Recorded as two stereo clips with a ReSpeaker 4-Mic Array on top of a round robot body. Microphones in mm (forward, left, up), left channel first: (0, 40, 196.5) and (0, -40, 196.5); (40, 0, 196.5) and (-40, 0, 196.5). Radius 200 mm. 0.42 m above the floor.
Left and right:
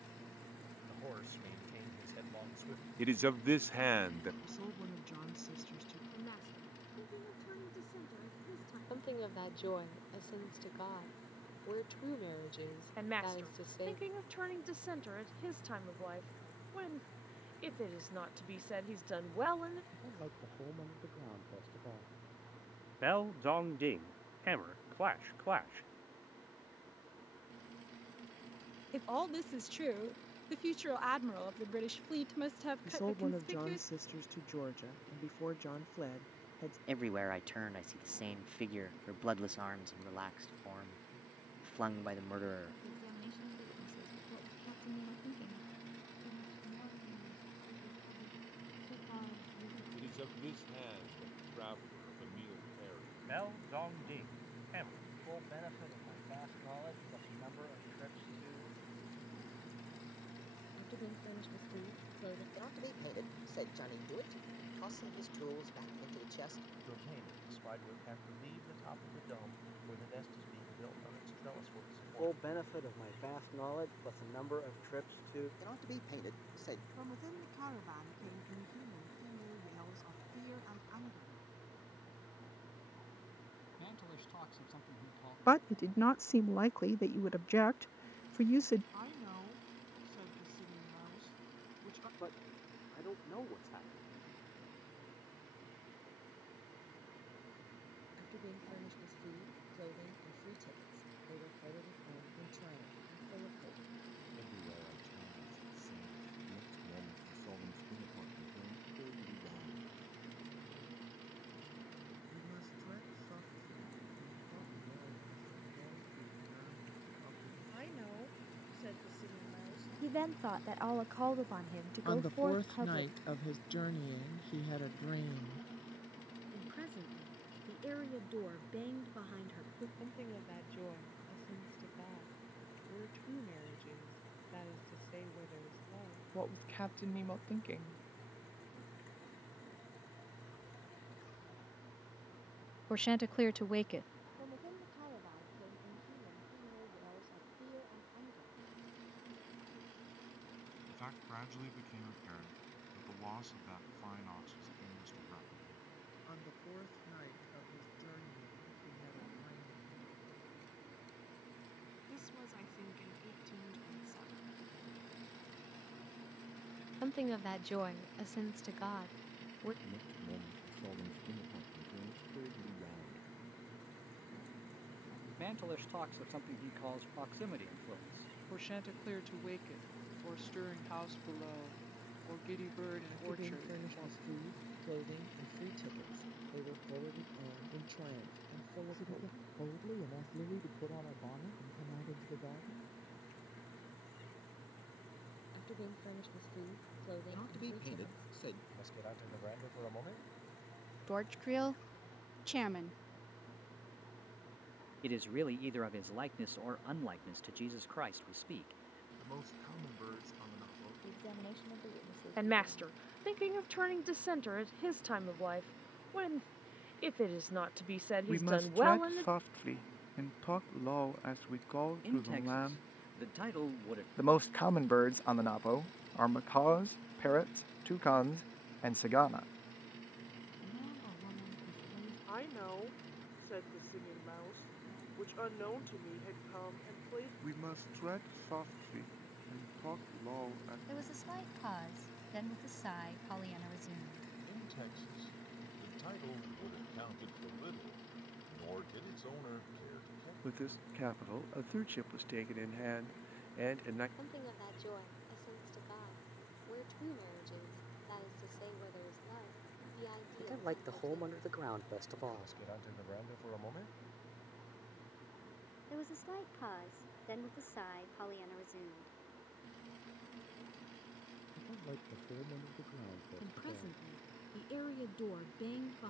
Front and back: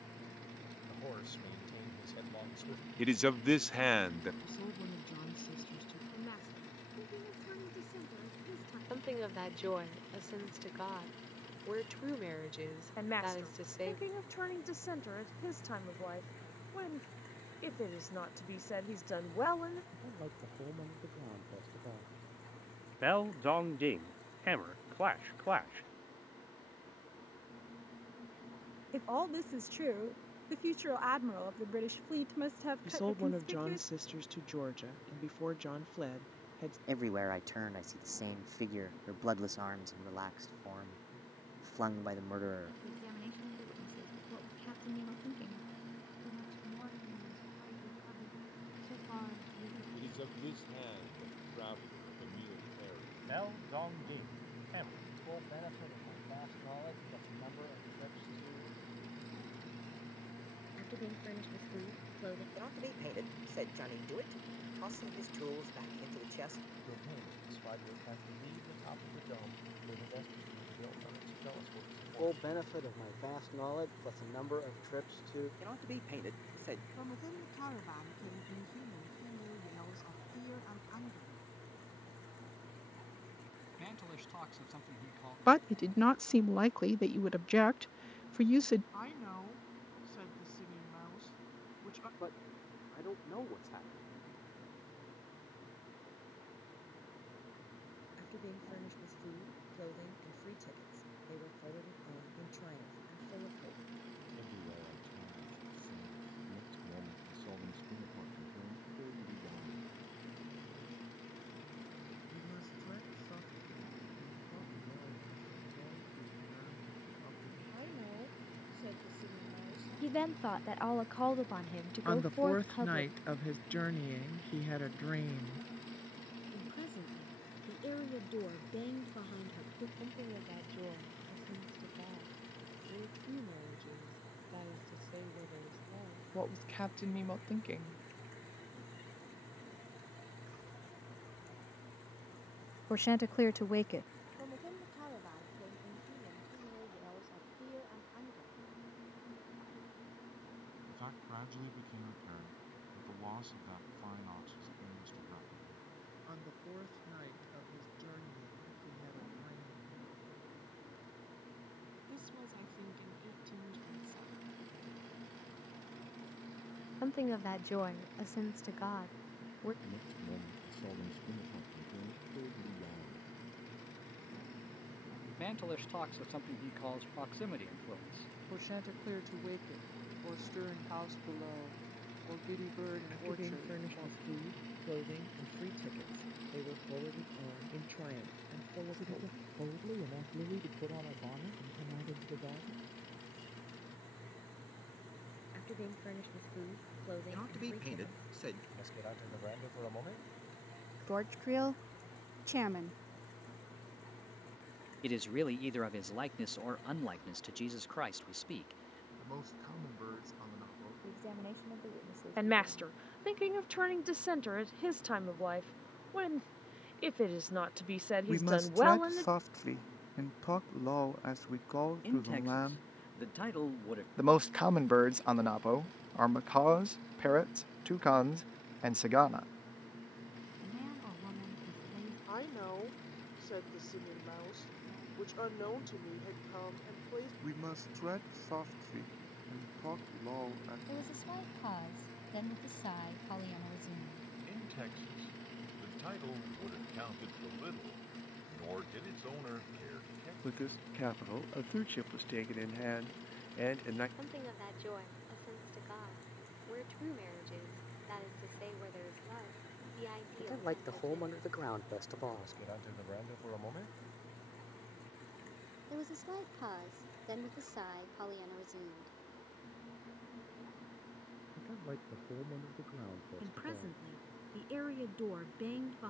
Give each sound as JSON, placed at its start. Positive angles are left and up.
{"t": 0.9, "sound": "a man speaking", "azimuth_deg": -35}
{"t": 3.0, "sound": "a man speaking", "azimuth_deg": -105}
{"t": 4.4, "sound": "a woman speaking", "azimuth_deg": -5}
{"t": 6.1, "sound": "a woman speaking", "azimuth_deg": 45}
{"t": 8.9, "sound": "a woman speaking", "azimuth_deg": 100}
{"t": 13.0, "sound": "a woman speaking", "azimuth_deg": -25}
{"t": 19.9, "sound": "a man speaking", "azimuth_deg": -165}
{"t": 23.0, "sound": "a man speaking", "azimuth_deg": -130}
{"t": 28.9, "sound": "a woman speaking", "azimuth_deg": -170}
{"t": 32.9, "sound": "a woman speaking", "azimuth_deg": 105}
{"t": 36.9, "sound": "a man speaking", "azimuth_deg": -160}
{"t": 42.8, "sound": "a woman speaking", "azimuth_deg": -110}
{"t": 44.3, "sound": "a woman speaking", "azimuth_deg": 70}
{"t": 46.2, "sound": "a woman speaking", "azimuth_deg": 80}
{"t": 49.9, "sound": "a man speaking", "azimuth_deg": -10}
{"t": 53.3, "sound": "a man speaking", "azimuth_deg": -150}
{"t": 55.1, "sound": "a man speaking", "azimuth_deg": -15}
{"t": 60.8, "sound": "a woman speaking", "azimuth_deg": 70}
{"t": 62.5, "sound": "a man speaking", "azimuth_deg": 120}
{"t": 66.8, "sound": "a man speaking", "azimuth_deg": 10}
{"t": 72.0, "sound": "a man speaking", "azimuth_deg": 35}
{"t": 75.6, "sound": "a man speaking", "azimuth_deg": 120}
{"t": 77.0, "sound": "a woman speaking", "azimuth_deg": -40}
{"t": 83.8, "sound": "a man speaking", "azimuth_deg": 90}
{"t": 85.5, "sound": "a woman speaking", "azimuth_deg": 75}
{"t": 88.9, "sound": "a woman speaking", "azimuth_deg": -80}
{"t": 92.2, "sound": "a man speaking", "azimuth_deg": 40}
{"t": 98.2, "sound": "a woman speaking", "azimuth_deg": -50}
{"t": 104.3, "sound": "a man speaking", "azimuth_deg": 180}
{"t": 106.5, "sound": "a man speaking", "azimuth_deg": -145}
{"t": 112.3, "sound": "a man speaking", "azimuth_deg": -45}
{"t": 117.7, "sound": "a woman speaking", "azimuth_deg": -175}
{"t": 120.0, "sound": "a woman speaking", "azimuth_deg": -60}
{"t": 122.0, "sound": "a woman speaking", "azimuth_deg": 70}
{"t": 126.5, "sound": "a woman speaking", "azimuth_deg": -20}
{"t": 130.0, "sound": "a woman speaking", "azimuth_deg": 165}
{"t": 136.3, "sound": "a woman speaking", "azimuth_deg": 50}
{"t": 142.9, "sound": "a woman speaking", "azimuth_deg": 20}
{"t": 144.4, "sound": "a woman speaking", "azimuth_deg": -100}
{"t": 150.9, "sound": "a man speaking", "azimuth_deg": -175}
{"t": 156.3, "sound": "a woman speaking", "azimuth_deg": 140}
{"t": 162.1, "sound": "a woman speaking", "azimuth_deg": -170}
{"t": 167.0, "sound": "a woman speaking", "azimuth_deg": 0}
{"t": 169.8, "sound": "a man speaking", "azimuth_deg": -20}
{"t": 175.4, "sound": "a man speaking", "azimuth_deg": -55}
{"t": 178.5, "sound": "a woman speaking", "azimuth_deg": 170}
{"t": 183.1, "sound": "a woman speaking", "azimuth_deg": -110}
{"t": 188.9, "sound": "a woman speaking", "azimuth_deg": 140}
{"t": 195.5, "sound": "a woman speaking", "azimuth_deg": 70}
{"t": 197.3, "sound": "a man speaking", "azimuth_deg": 100}
{"t": 198.7, "sound": "a man speaking", "azimuth_deg": 45}
{"t": 201.1, "sound": "a woman speaking", "azimuth_deg": -170}
{"t": 205.0, "sound": "a man speaking", "azimuth_deg": -80}
{"t": 209.2, "sound": "a man speaking", "azimuth_deg": -135}
{"t": 211.0, "sound": "a woman speaking", "azimuth_deg": 120}
{"t": 212.4, "sound": "a woman speaking", "azimuth_deg": -130}
{"t": 218.3, "sound": "a man speaking", "azimuth_deg": 30}
{"t": 222.0, "sound": "a man speaking", "azimuth_deg": -45}
{"t": 224.2, "sound": "a man speaking", "azimuth_deg": 120}
{"t": 230.6, "sound": "a woman speaking", "azimuth_deg": 105}
{"t": 232.3, "sound": "a woman speaking", "azimuth_deg": 25}
{"t": 237.4, "sound": "a man speaking", "azimuth_deg": -145}
{"t": 240.9, "sound": "a woman speaking", "azimuth_deg": 0}
{"t": 244.5, "sound": "a man speaking", "azimuth_deg": 105}
{"t": 250.4, "sound": "a man speaking", "azimuth_deg": -50}
{"t": 254.2, "sound": "a woman speaking", "azimuth_deg": 110}
{"t": 260.4, "sound": "a man speaking", "azimuth_deg": -45}
{"t": 262.3, "sound": "a man speaking", "azimuth_deg": 45}
{"t": 265.9, "sound": "a woman speaking", "azimuth_deg": 150}
{"t": 271.6, "sound": "a man speaking", "azimuth_deg": 90}
{"t": 273.4, "sound": "a woman speaking", "azimuth_deg": 110}